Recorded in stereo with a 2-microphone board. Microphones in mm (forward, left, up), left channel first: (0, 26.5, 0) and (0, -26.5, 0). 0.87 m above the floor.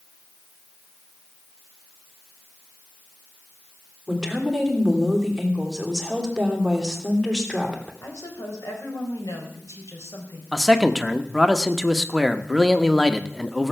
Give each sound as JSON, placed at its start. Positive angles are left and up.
{"t": 4.1, "sound": "a woman speaking", "side_deg": -5, "distance_m": 3.0}
{"t": 8.0, "sound": "a woman speaking", "side_deg": 75, "distance_m": 4.0}
{"t": 10.5, "sound": "a man speaking", "side_deg": 5, "distance_m": 1.1}